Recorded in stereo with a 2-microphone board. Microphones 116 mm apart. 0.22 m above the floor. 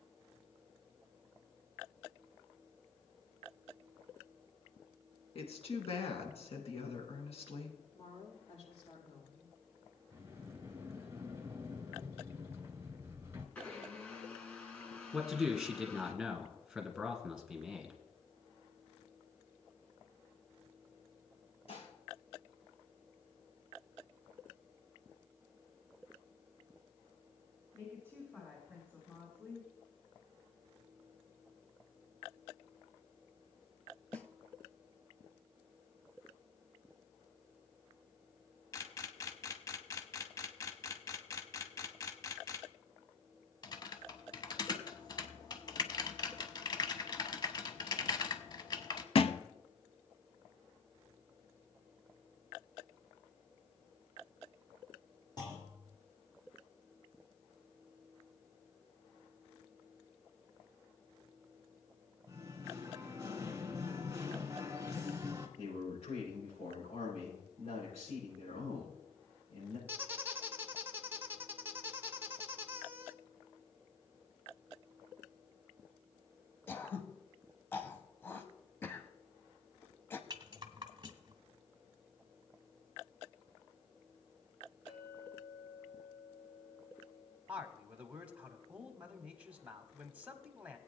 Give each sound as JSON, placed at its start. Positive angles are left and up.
{"t": 5.3, "sound": "a woman speaking", "side_deg": 60, "distance_m": 2.0}
{"t": 7.9, "sound": "a woman speaking", "side_deg": 60, "distance_m": 6.5}
{"t": 10.1, "sound": "a sliding door", "side_deg": -25, "distance_m": 1.7}
{"t": 13.6, "sound": "a blender", "side_deg": 10, "distance_m": 1.8}
{"t": 15.1, "sound": "a man speaking", "side_deg": 0, "distance_m": 2.0}
{"t": 21.7, "sound": "dishes clattering", "side_deg": 60, "distance_m": 3.5}
{"t": 27.7, "sound": "a woman speaking", "side_deg": 20, "distance_m": 3.0}
{"t": 34.1, "sound": "a snare drum", "side_deg": 10, "distance_m": 0.7}
{"t": 38.7, "sound": "a camera shutter", "side_deg": 30, "distance_m": 0.7}
{"t": 43.6, "sound": "typing on a keyboard", "side_deg": 40, "distance_m": 0.8}
{"t": 49.1, "sound": "a thud", "side_deg": 55, "distance_m": 0.5}
{"t": 55.4, "sound": "a clunk", "side_deg": 35, "distance_m": 2.5}
{"t": 62.3, "sound": "singing", "side_deg": -30, "distance_m": 2.0}
{"t": 65.6, "sound": "a man speaking", "side_deg": 65, "distance_m": 6.5}
{"t": 69.9, "sound": "a squeak", "side_deg": -20, "distance_m": 0.8}
{"t": 76.7, "sound": "throat clearing", "side_deg": 20, "distance_m": 0.7}
{"t": 80.3, "sound": "a rattle", "side_deg": -40, "distance_m": 0.7}
{"t": 84.9, "sound": "a clink", "side_deg": 55, "distance_m": 3.5}
{"t": 87.5, "sound": "a man speaking", "side_deg": -10, "distance_m": 1.1}